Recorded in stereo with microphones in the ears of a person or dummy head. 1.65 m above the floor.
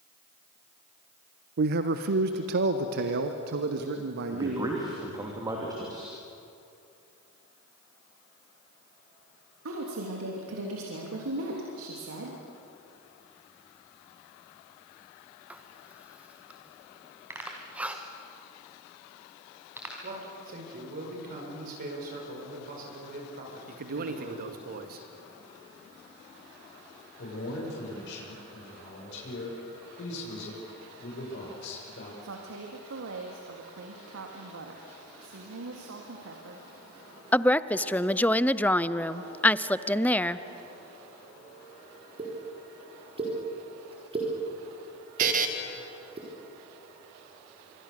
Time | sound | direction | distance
1.6 | a man speaking | 45° right (ahead or behind) | 0.6 m
4.3 | a man speaking | 20° right (ahead or behind) | 3 m
9.7 | a woman speaking | 85° right | 3 m
15.5 | writing | 10° right (ahead or behind) | 1.4 m
17.3 | a pop | 15° right (ahead or behind) | 3.5 m
20.0 | a man speaking | 50° right (ahead or behind) | 5.5 m
23.7 | a man speaking | 55° right (ahead or behind) | 1.9 m
27.2 | a man speaking | 75° left (ahead or behind) | 6.5 m
32.2 | a woman speaking | 75° right (ahead or behind) | 2 m
37.3 | a woman speaking | 10° left (ahead or behind) | 0.6 m
42.2 | a pop | 35° right (ahead or behind) | 4 m
45.2 | a buzzer | 40° right (ahead or behind) | 1.8 m